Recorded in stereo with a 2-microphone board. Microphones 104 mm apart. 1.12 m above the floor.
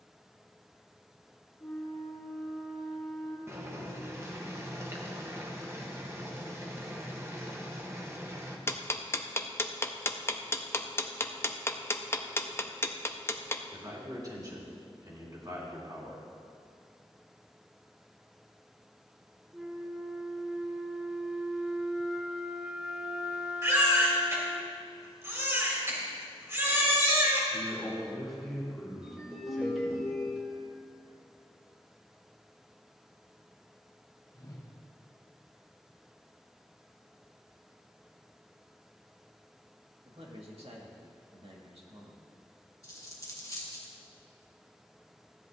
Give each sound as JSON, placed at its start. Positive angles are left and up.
{"t": 1.6, "sound": "a flute", "side_deg": 10, "distance_m": 3.0}
{"t": 3.5, "sound": "boiling", "side_deg": -25, "distance_m": 1.1}
{"t": 8.7, "sound": "ticking", "side_deg": 25, "distance_m": 0.5}
{"t": 13.7, "sound": "a man speaking", "side_deg": -40, "distance_m": 3.0}
{"t": 19.5, "sound": "a flute", "side_deg": -10, "distance_m": 0.7}
{"t": 23.6, "sound": "a baby crying", "side_deg": -30, "distance_m": 3.0}
{"t": 27.5, "sound": "a man speaking", "side_deg": 0, "distance_m": 3.0}
{"t": 29.0, "sound": "a ringtone", "side_deg": -10, "distance_m": 2.0}
{"t": 34.3, "sound": "a whoosh", "side_deg": 40, "distance_m": 2.0}
{"t": 40.0, "sound": "a man speaking", "side_deg": -70, "distance_m": 1.8}
{"t": 42.8, "sound": "a dropped coin", "side_deg": 30, "distance_m": 2.5}